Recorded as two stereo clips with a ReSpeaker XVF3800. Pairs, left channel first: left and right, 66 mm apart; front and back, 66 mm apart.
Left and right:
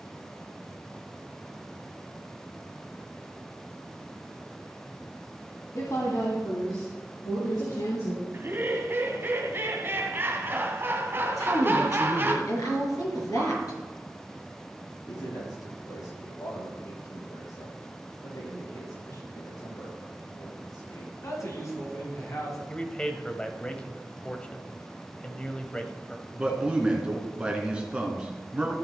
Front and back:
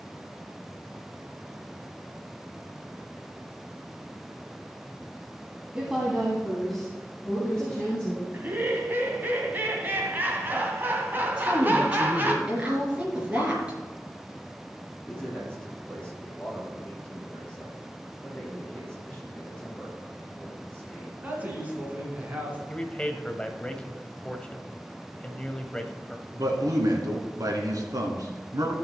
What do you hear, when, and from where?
5.8 s a woman speaking: 105° left, 1.4 m; by 8.2 s 75° left, 4 m
8.3 s laughter: 130° right, 2 m
11.4 s a woman speaking: 105° left, 5 m
15.1 s a man speaking: 70° left, 5 m
21.2 s a man speaking: 120° left, 3.5 m
22.7 s a man speaking: 45° left, 1.0 m
26.3 s a man speaking: 165° right, 2.5 m